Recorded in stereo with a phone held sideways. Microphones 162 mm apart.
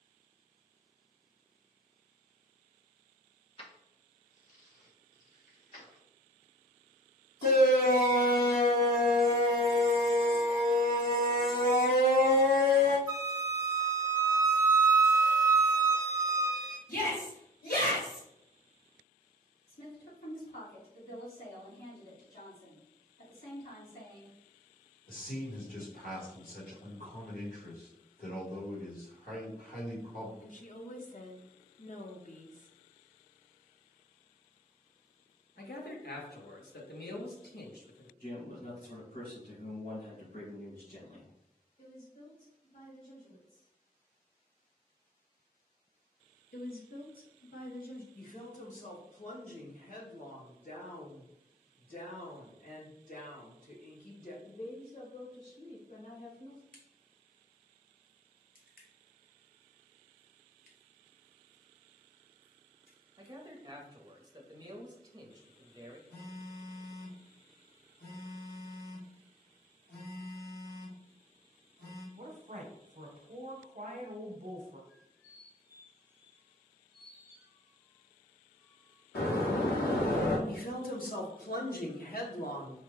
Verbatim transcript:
Yes! Yes! Smith took from his pocket the bill of sale and handed it to Johnson, at the same time saying, "The scene has just passed in such uncommon interest that although it is highly, highly probable..." And she always said, "No, Bees." I gathered afterwards that the meal was tinged with... Jim was not the sort of person to whom one had to bring news gently. It was built by the Jesuits. It was built by the Jesuits. He felt himself plunging headlong down, down, and down to inky depths. The babies are brought to sleep and I have nothing. I gathered afterwards that the meal was tinged with a very... What a fright for a poor, quiet old bullfrog. He felt himself plunging headlong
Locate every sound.
3.6 s keys jangling: 35° left (ahead or behind), 0.7 m; by 6.0 s 60° left (ahead or behind), 1.8 m
7.4 s a shout: 75° left (ahead or behind), 1.6 m
13.1 s a flute: 20° right (ahead or behind), 0.6 m
16.9 s a shout: 70° left (ahead or behind), 1.9 m
19.7 s a woman speaking: 80° left, 1.7 m
25.1 s a man speaking: 60° left (ahead or behind), 1.3 m
30.4 s a woman speaking: 55° left (ahead or behind), 0.5 m
35.6 s a man speaking: 85° left, 0.9 m
38.2 s a man speaking: 60° left (ahead or behind), 1.9 m
41.8 s a woman speaking: 70° left (ahead or behind), 1.9 m
46.5 s a woman speaking: 70° left (ahead or behind), 0.7 m
48.1 s a woman speaking: 55° left (ahead or behind), 1.2 m
54.4 s a woman speaking: 60° left (ahead or behind), 1.5 m
56.7 s a crack: 70° left (ahead or behind), 0.8 m
63.2 s a man speaking: 25° right (ahead or behind), 0.7 m
66.1 s a phone buzzing: 80° left, 1.0 m
72.2 s a woman speaking: 50° right (ahead or behind), 0.8 m
74.9 s a squeak: 10° right (ahead or behind), 1.2 m
79.2 s a door slam: 80° left, 1.0 m
80.5 s a woman speaking: 65° left (ahead or behind), 0.8 m